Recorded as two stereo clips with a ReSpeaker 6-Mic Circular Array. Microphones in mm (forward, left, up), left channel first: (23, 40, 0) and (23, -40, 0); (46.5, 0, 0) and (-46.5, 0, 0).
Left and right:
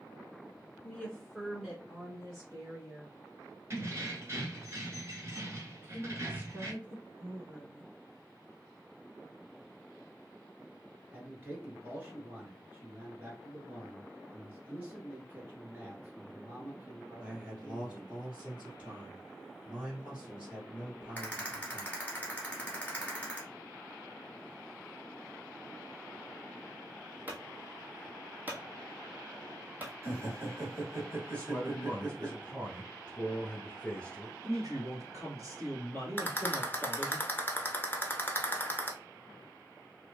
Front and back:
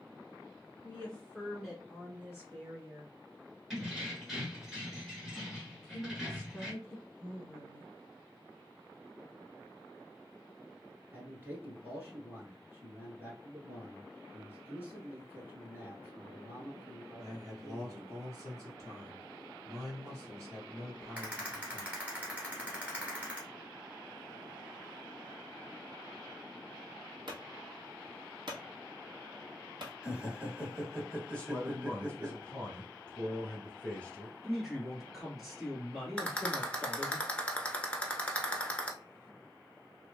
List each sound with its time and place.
0.8 s a woman speaking: 50° left, 1.2 m; by 3.1 s 125° right, 1.8 m
3.7 s keys jangling: 100° right, 1.2 m
5.7 s a woman speaking: 60° right, 1.1 m
11.1 s a man speaking: 135° right, 1.2 m
17.2 s a man speaking: 155° right, 1.7 m
21.2 s a rattle: 125° left, 1.3 m
27.3 s a clunk: 155° right, 0.9 m
30.0 s laughter: 110° right, 1.2 m
31.3 s a man speaking: 50° left, 1.1 m
34.4 s a man speaking: 95° right, 1.6 m
36.2 s a rattle: 60° left, 0.6 m